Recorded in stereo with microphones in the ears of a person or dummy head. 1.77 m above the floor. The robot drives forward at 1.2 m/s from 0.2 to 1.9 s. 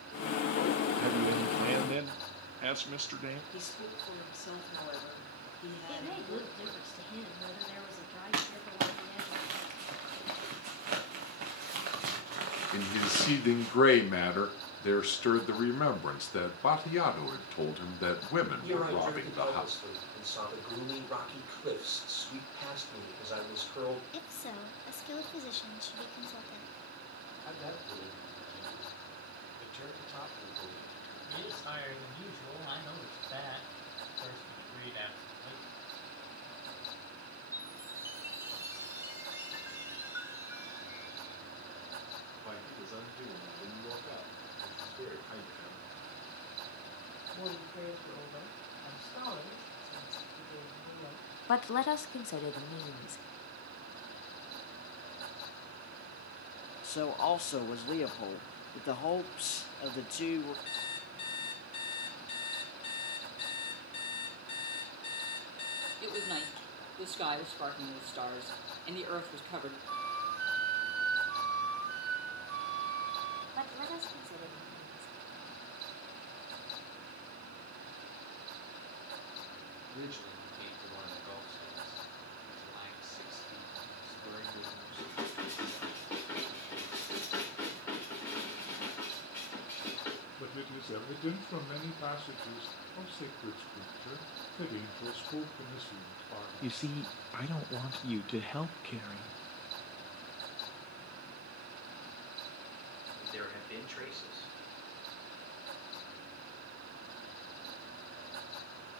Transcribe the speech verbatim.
Have you any plan then? Asked Mister Dan. He spoke for himself, however. He had it made little difference to him whether there was a dry strip or whether he had. In his seething gray matter, there stirred the remembrance that Battiato had told him that women Here were robbing the house. And saw the gloomy, rocky cliffs sweep past me as I was hurled. If so, a skilled physician should be consulted. Undoubtedly, the church top of the building. It is higher than usual. I noticed that. First degree, absolutely. Why, he was undoing. I didn't look up. It's very kind of him. Morning prayers were over. I'm sorry, since the day of the Lord. But let us consider the means. So also was Leopold, with the hopes of the two were It was night. The sky was sparkling with stars, and the earth was covered. But let us consider the means. Originally, we came to one of the Gulf states, which lacked six feet, very good. But it is evident from many passages of sacred scripture that angels spoke in this room's body. You see, I don't want you to help Carrie. There have been traces.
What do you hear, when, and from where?
1.0 s a man speaking: 50° right (ahead or behind), 0.7 m; by 3.4 s 40° right (ahead or behind), 0.9 m
3.5 s a woman speaking: 75° left (ahead or behind), 3.5 m
5.9 s a woman speaking: centre (ahead or behind), 2.5 m
8.3 s crumpling: 45° right (ahead or behind), 1.3 m
12.7 s a man speaking: 70° left (ahead or behind), 1.6 m
18.6 s a man speaking: 20° right (ahead or behind), 6.5 m
24.1 s a woman speaking: 40° left (ahead or behind), 1.3 m
27.4 s a man speaking: centre (ahead or behind), 5 m
31.3 s a man speaking: 20° right (ahead or behind), 6.5 m
37.5 s a chime: 10° right (ahead or behind), 1.0 m
42.4 s a man speaking: 15° right (ahead or behind), 5.5 m
47.3 s a woman speaking: 45° left (ahead or behind), 4.5 m
51.5 s a woman speaking: 65° left (ahead or behind), 0.8 m
56.8 s a man speaking: 45° left (ahead or behind), 0.7 m
60.6 s an alarm clock: 35° left (ahead or behind), 1.7 m
66.0 s a man speaking: 30° right (ahead or behind), 1.3 m
69.9 s a flute: 80° right, 1.7 m
73.5 s a woman speaking: 50° right (ahead or behind), 1.5 m
79.9 s a man speaking: 20° right (ahead or behind), 4.5 m
85.0 s dishes clattering: 15° left (ahead or behind), 4 m
90.4 s a man speaking: 30° left (ahead or behind), 1.6 m
96.6 s a man speaking: 5° left (ahead or behind), 0.5 m
103.2 s a man speaking: 5° right (ahead or behind), 5 m